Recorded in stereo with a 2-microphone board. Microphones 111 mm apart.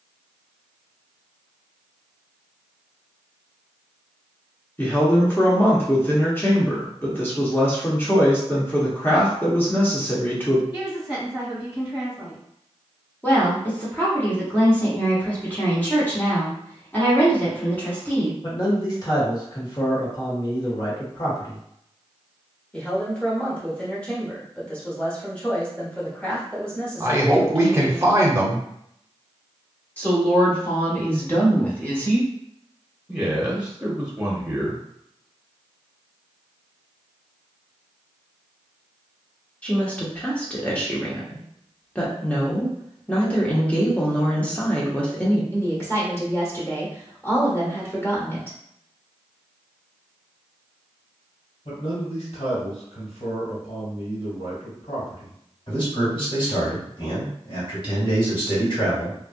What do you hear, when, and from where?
4.8 s a man speaking: 20° left (ahead or behind), 0.7 m
10.7 s a woman speaking: 45° left (ahead or behind), 2.0 m
13.2 s a woman speaking: 15° left (ahead or behind), 1.1 m
18.4 s a man speaking: 35° left (ahead or behind), 1.2 m
22.7 s a man speaking: 10° left (ahead or behind), 1.2 m
27.0 s a man speaking: 25° right (ahead or behind), 0.7 m
30.0 s a woman speaking: 15° left (ahead or behind), 1.3 m
33.1 s a man speaking: 10° right (ahead or behind), 0.8 m
39.6 s a woman speaking: 10° left (ahead or behind), 0.8 m
45.5 s a woman speaking: 25° left (ahead or behind), 1.2 m
51.6 s a man speaking: 60° left (ahead or behind), 1.8 m
55.7 s a man speaking: 50° left (ahead or behind), 1.8 m